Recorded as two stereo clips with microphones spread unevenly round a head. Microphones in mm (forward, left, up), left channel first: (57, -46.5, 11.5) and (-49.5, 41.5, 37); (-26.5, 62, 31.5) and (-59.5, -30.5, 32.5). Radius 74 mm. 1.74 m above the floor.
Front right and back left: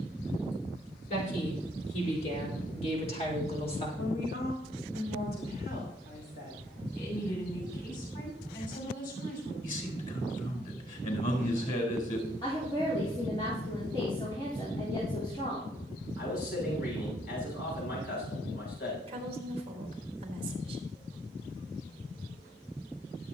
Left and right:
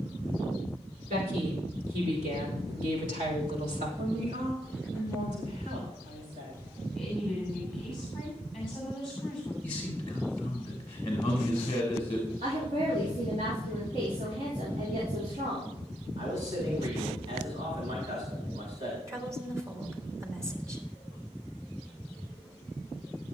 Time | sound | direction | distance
1.1 | a woman speaking | 80° right | 5 m
4.0 | a woman speaking | 65° right | 7 m
7.0 | a woman speaking | 10° right | 8 m
9.6 | a man speaking | 5° right | 4.5 m
12.4 | a woman speaking | 95° right | 4 m
16.2 | a man speaking | 50° right | 7.5 m
19.1 | a woman speaking | 165° right | 3.5 m